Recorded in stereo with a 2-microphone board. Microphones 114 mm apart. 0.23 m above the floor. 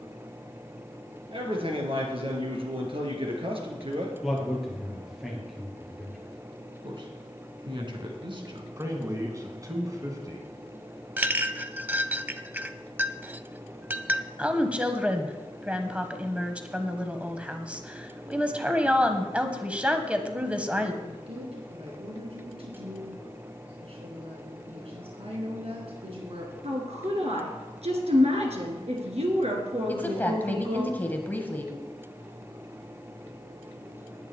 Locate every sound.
1.3 s a man speaking: 55° right (ahead or behind), 3.5 m
4.2 s a man speaking: 5° right (ahead or behind), 5 m
6.8 s a man speaking: 50° right (ahead or behind), 3 m
8.8 s a man speaking: 30° right (ahead or behind), 2.5 m
11.2 s a clink: 15° right (ahead or behind), 0.6 m
14.4 s a woman speaking: 10° right (ahead or behind), 1.2 m
21.0 s a woman speaking: 60° right (ahead or behind), 3.5 m
26.6 s a woman speaking: 70° right (ahead or behind), 3 m
29.9 s a woman speaking: 15° left (ahead or behind), 1.5 m